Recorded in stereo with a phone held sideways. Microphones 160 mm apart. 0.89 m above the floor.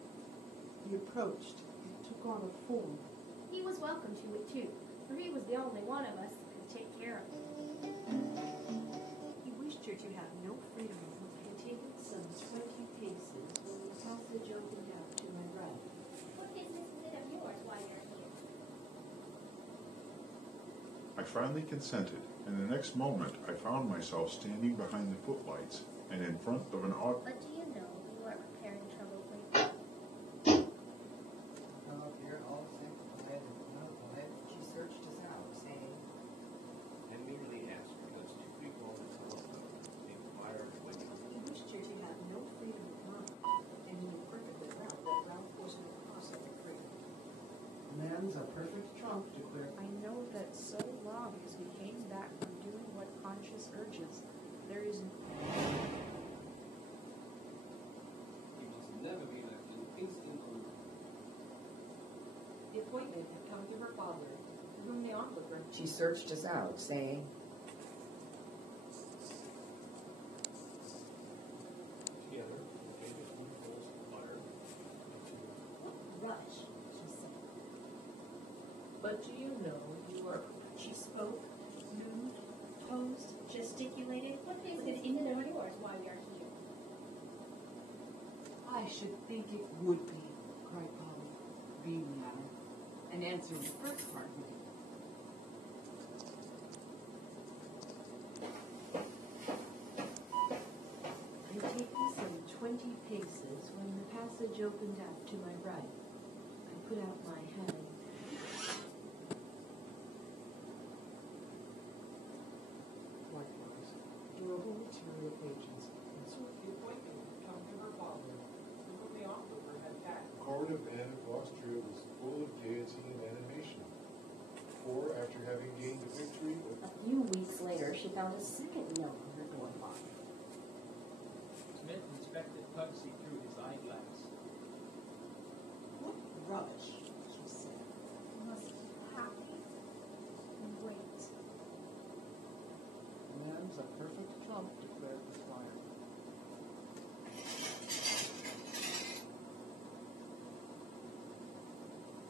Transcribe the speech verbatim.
He approached and took on a form. He was welcome to it too, for he was the only one of us who could take care of it. He wished her to have no freedom of her. He had taken some twenty paces when the passage opened out to my right. What business is it of yours while you're here? I finally consented, and the next moment I found myself standing behind the footlights and in front of an auto. But do you know you are repairing trouble lately? Come up here, all simple, go ahead, no, go ahead. She searched us out, saying, I merely asked because two people on the telephone inquired when you. He wished her to have no freedom of mind, and he knew perfectly well that Ralph wasn't across every freedom. Man's a perfect trump to clear. I know that so long as we came back from doing what conscience urges, there is no. He must never be left in peace and order. The appointment had come to her father, to whom the onlooker. She searched us out, saying, together, the gave us one full fire. What rush, she said. But do you know you are. She spoke, moved, posed, gesticulated. What business is it of yours while you're here? I should think it would be, cried Polly, beaming at her, and answering the first part of it. I had taken some twenty paces when the passage opened out to my right. I put out my hand. Durable material pages. And so the appointment had come to her father, to whom the onlooker had packed. The corridor band of Austria was full of gaiety and animation. For, after having gained the victory of... A few weeks later, she found a second note on her door lock. Smith inspected Pugsy through his eyeglass. What rubbish, she said. You must be happy and wait. Man's a perfect trump, declared the squire.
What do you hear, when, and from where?
0.8 s a woman speaking: 10° right (ahead or behind), 0.9 m; by 3.1 s 65° right (ahead or behind), 1.7 m
3.5 s a woman speaking: 15° right (ahead or behind), 1.4 m
7.3 s a guitar: 25° right (ahead or behind), 0.7 m
9.4 s a woman speaking: 10° right (ahead or behind), 0.6 m
11.3 s a woman speaking: 50° right (ahead or behind), 2.5 m
16.4 s a woman speaking: 55° right (ahead or behind), 2.0 m
21.2 s a man speaking: centre (ahead or behind), 0.5 m
27.2 s a woman speaking: 5° left (ahead or behind), 0.8 m
29.5 s tapping: 45° left (ahead or behind), 0.7 m
31.7 s a man speaking: 65° right (ahead or behind), 2.5 m
34.5 s a woman speaking: 45° left (ahead or behind), 1.1 m
37.1 s a man speaking: 55° right (ahead or behind), 0.6 m
41.3 s a woman speaking: 35° right (ahead or behind), 1.7 m
47.9 s a man speaking: 70° right (ahead or behind), 2.5 m
49.8 s a woman speaking: 5° right (ahead or behind), 0.5 m
55.2 s a whoosh: 45° right (ahead or behind), 1.2 m
58.6 s a man speaking: 25° left (ahead or behind), 1.0 m
62.7 s a woman speaking: 40° right (ahead or behind), 1.3 m
65.7 s a woman speaking: 25° right (ahead or behind), 0.7 m
72.1 s a man speaking: 50° right (ahead or behind), 1.1 m
75.8 s a woman speaking: 55° left (ahead or behind), 0.6 m
79.0 s a woman speaking: 45° right (ahead or behind), 2.5 m
80.8 s a woman speaking: 50° right (ahead or behind), 1.2 m
84.5 s a woman speaking: 40° right (ahead or behind), 1.3 m
88.7 s a woman speaking: 15° right (ahead or behind), 2 m
93.5 s a dropped coin: 65° right (ahead or behind), 2.5 m
98.4 s footsteps: 45° right (ahead or behind), 1.5 m; by 102.4 s 50° right (ahead or behind), 2.5 m
101.5 s a woman speaking: 5° right (ahead or behind), 1.1 m
108.0 s a zipper: 5° right (ahead or behind), 0.5 m
113.3 s a woman speaking: 40° left (ahead or behind), 0.6 m
116.6 s a woman speaking: 65° right (ahead or behind), 2.5 m
120.3 s a man speaking: 30° right (ahead or behind), 2.5 m
126.8 s a woman speaking: 25° right (ahead or behind), 0.8 m
131.8 s a man speaking: 15° right (ahead or behind), 2.5 m
136.0 s a woman speaking: 25° left (ahead or behind), 0.8 m
138.3 s a woman speaking: 20° left (ahead or behind), 0.7 m
143.3 s a man speaking: 30° right (ahead or behind), 0.6 m
147.2 s dishes clattering: 65° right (ahead or behind), 2.5 m